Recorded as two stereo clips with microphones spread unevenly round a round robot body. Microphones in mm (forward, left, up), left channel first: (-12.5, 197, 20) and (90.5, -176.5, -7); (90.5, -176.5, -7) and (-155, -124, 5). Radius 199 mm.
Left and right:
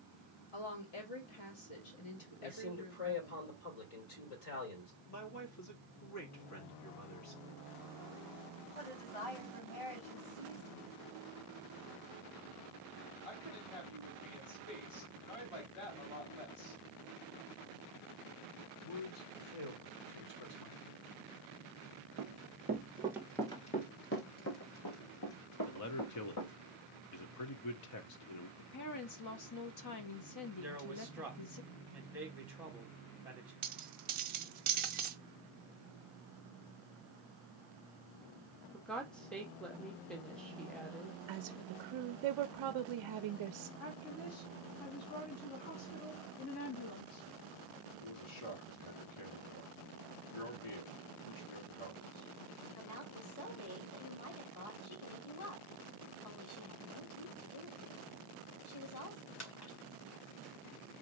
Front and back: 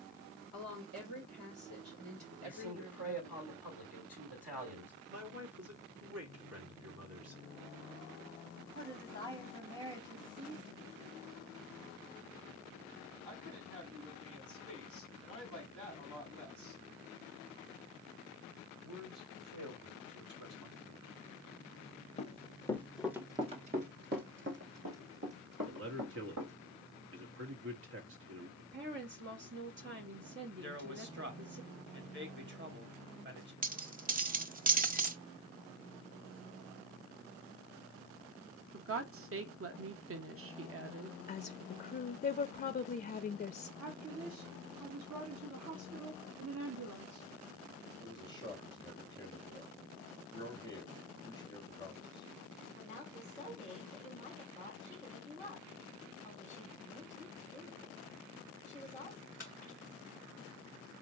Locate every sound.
0.5 s a woman speaking: 125° left, 2.5 m
2.4 s a man speaking: 115° left, 2.5 m
5.1 s a man speaking: 150° left, 1.6 m
8.7 s a woman speaking: 100° left, 2.5 m
13.2 s a woman speaking: 125° left, 2.5 m
18.8 s a man speaking: 130° left, 2.0 m
22.2 s running footsteps: 60° right, 0.9 m; by 26.5 s 140° left, 2 m
25.7 s a man speaking: 140° left, 0.7 m
28.6 s a woman speaking: 135° left, 1.0 m
30.6 s a man speaking: 160° right, 1.6 m
33.6 s a dropped coin: 140° right, 0.5 m
38.7 s a woman speaking: 165° right, 0.7 m
41.3 s a woman speaking: 60° right, 0.6 m
43.8 s a woman speaking: 150° left, 1.2 m
48.0 s a man speaking: 100° left, 2.5 m
52.8 s a woman speaking: 80° left, 2 m
59.3 s a splash: 70° left, 2 m